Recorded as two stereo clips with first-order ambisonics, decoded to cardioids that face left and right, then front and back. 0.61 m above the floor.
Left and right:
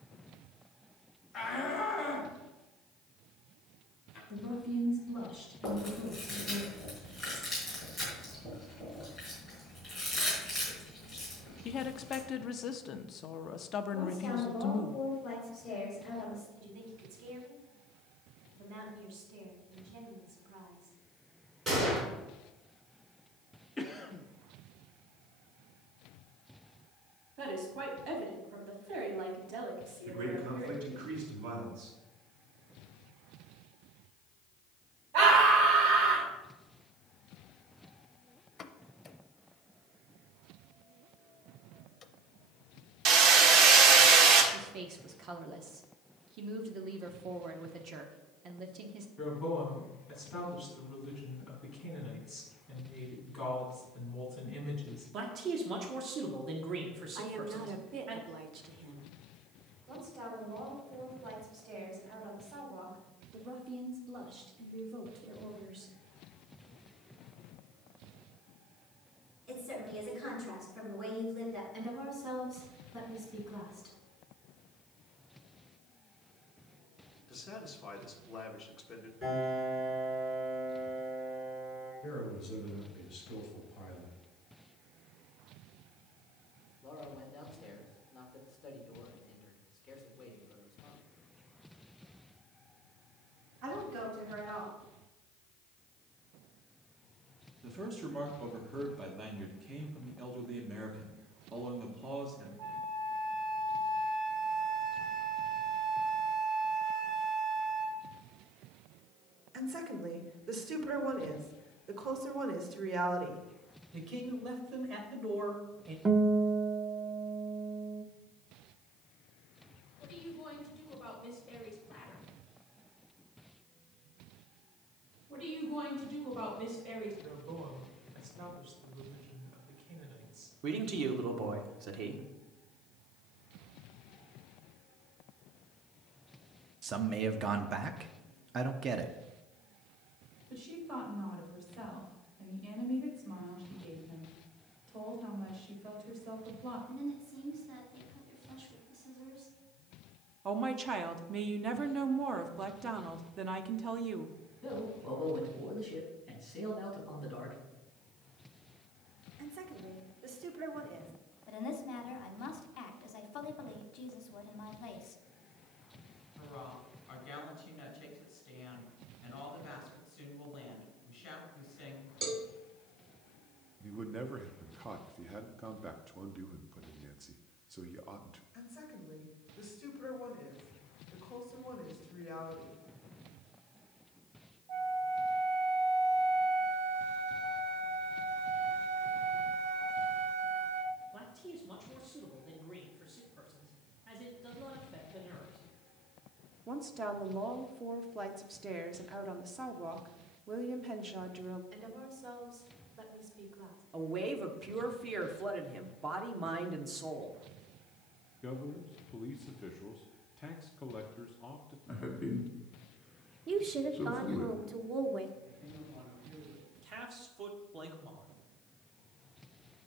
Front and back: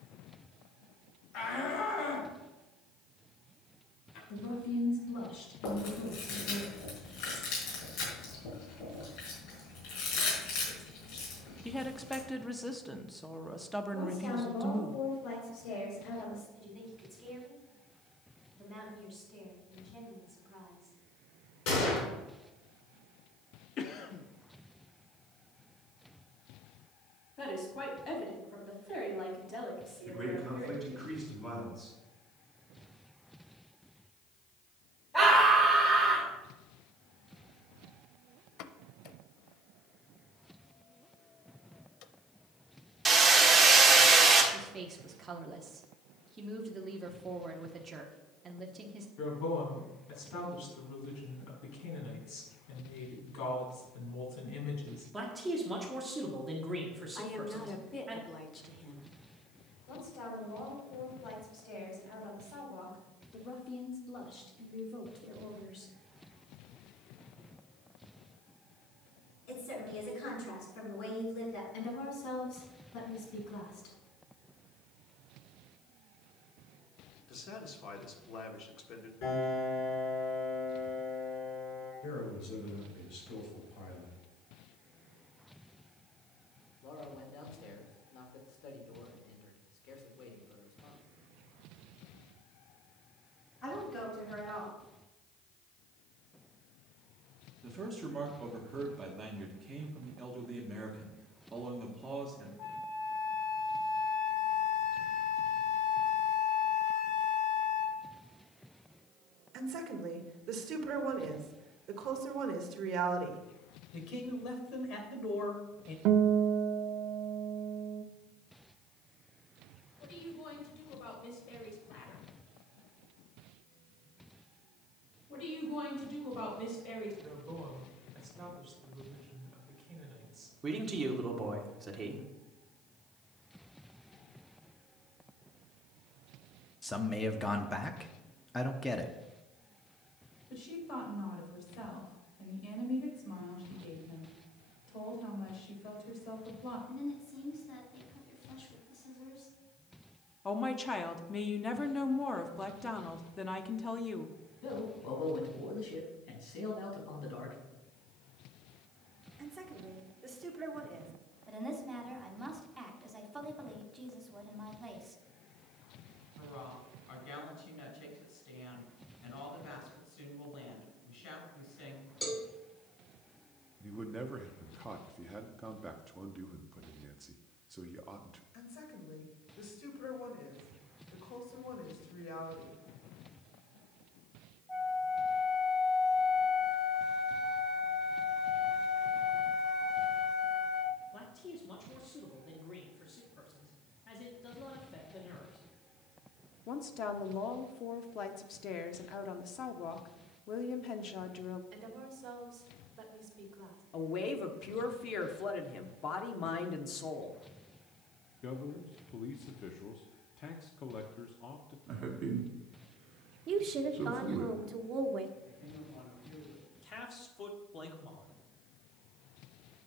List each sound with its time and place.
1.3 s a shout: 15° left, 3.5 m; by 4.2 s 25° left, 5.5 m
4.3 s a woman speaking: 10° right, 5 m
5.6 s chewing: 5° right, 5 m
11.7 s a woman speaking: 90° left, 0.6 m
13.9 s a woman speaking: 20° left, 2.5 m
16.6 s a woman speaking: 75° right, 4 m
21.7 s a gunshot: 20° right, 5 m
23.8 s a cough: 15° left, 0.8 m
27.4 s a woman speaking: 55° right, 4 m
30.1 s a man speaking: 85° right, 4 m
35.1 s a scream: 85° right, 4.5 m
38.6 s a pop: 20° left, 0.6 m
43.0 s hammering: 110° right, 1.3 m
44.5 s a woman speaking: 115° right, 1.0 m
49.2 s a woman speaking: 5° left, 5 m
55.1 s a man speaking: 105° right, 1.5 m
57.1 s a woman speaking: 60° right, 1.4 m
59.9 s a woman speaking: 35° right, 4.5 m
63.3 s a woman speaking: 40° right, 1.5 m
69.5 s a woman speaking: 10° right, 5.5 m
71.7 s a woman speaking: 5° right, 5 m
77.3 s a man speaking: 20° left, 1.6 m
79.2 s a piano: 10° right, 5.5 m
82.0 s a man speaking: 25° left, 3.5 m
86.8 s a man speaking: 20° left, 2.0 m
93.6 s a woman speaking: 65° right, 3.5 m
97.6 s a man speaking: 130° right, 1.1 m
102.6 s a flute: 40° right, 3.5 m
109.5 s a woman speaking: 140° right, 1.5 m
113.9 s a man speaking: 35° right, 2 m
116.0 s a guitar: 160° right, 0.6 m
120.0 s a woman speaking: 15° left, 3.5 m
125.3 s a woman speaking: 35° right, 3.5 m
127.2 s a woman speaking: 110° right, 3 m
130.6 s a man speaking: 110° right, 1.3 m
136.8 s a man speaking: 75° right, 0.6 m
140.5 s a woman speaking: 40° right, 3 m
146.9 s a woman speaking: 45° right, 4 m
150.4 s a woman speaking: 65° right, 0.7 m
154.6 s a man speaking: 5° right, 4 m
159.4 s a woman speaking: 105° right, 1.3 m
161.5 s a woman speaking: 100° left, 1.3 m
166.4 s a woman speaking: 35° left, 4 m
172.2 s a cowbell: 85° right, 1.4 m
173.8 s a man speaking: 120° right, 0.6 m
178.5 s a woman speaking: 10° left, 2.5 m
184.7 s a flute: 80° right, 1.1 m
191.1 s a man speaking: 20° right, 1.4 m
196.7 s a woman speaking: 30° right, 0.8 m
201.7 s a woman speaking: 130° right, 2.5 m
203.9 s a woman speaking: 35° right, 1.0 m
208.4 s a man speaking: 15° left, 0.8 m
211.9 s a man speaking: 165° left, 1.2 m
213.5 s a woman speaking: 140° right, 1.0 m
215.4 s a man speaking: 20° left, 4 m
216.8 s a man speaking: 45° right, 1.7 m